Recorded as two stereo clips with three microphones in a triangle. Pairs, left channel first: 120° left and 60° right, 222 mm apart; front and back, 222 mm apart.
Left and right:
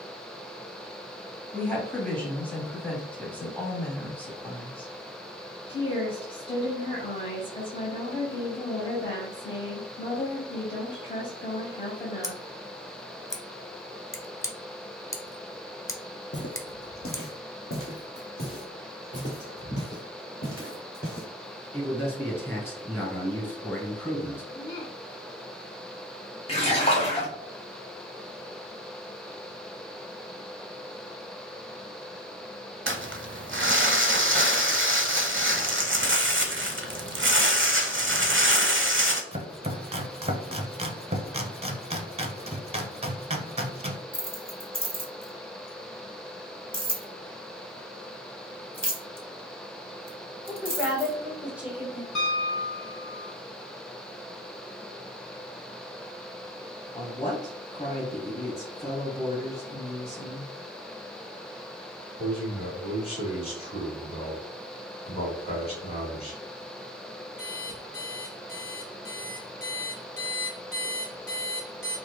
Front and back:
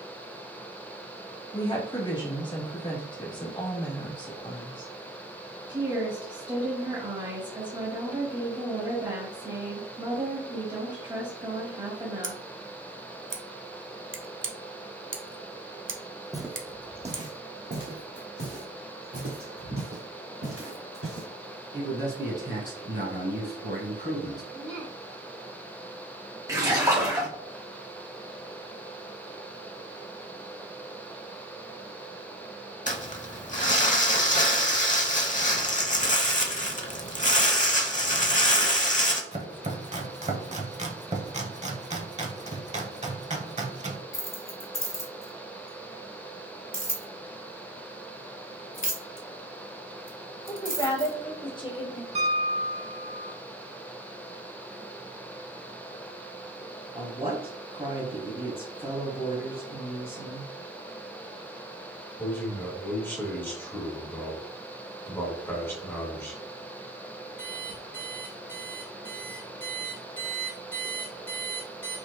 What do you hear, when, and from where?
1.5 s a woman speaking: 45° left, 1.3 m
5.7 s a woman speaking: 140° left, 1.1 m
12.2 s scissors: 165° right, 0.7 m
16.3 s footsteps: 90° left, 0.8 m; by 21.3 s 165° left, 3 m
21.7 s a man speaking: 160° right, 1.7 m
24.5 s a woman speaking: 75° left, 1.4 m
26.5 s a splash: 125° left, 1.3 m
32.9 s crumpling: 50° right, 0.6 m
39.3 s chopping: 125° right, 0.6 m
44.1 s keys jangling: 5° left, 1.1 m
50.4 s a woman speaking: 15° left, 1.0 m
52.1 s a piano: 125° left, 1.6 m
57.0 s a woman speaking: 135° left, 1.7 m
62.2 s a man speaking: 75° left, 1.4 m
67.4 s an alarm clock: 145° left, 1.9 m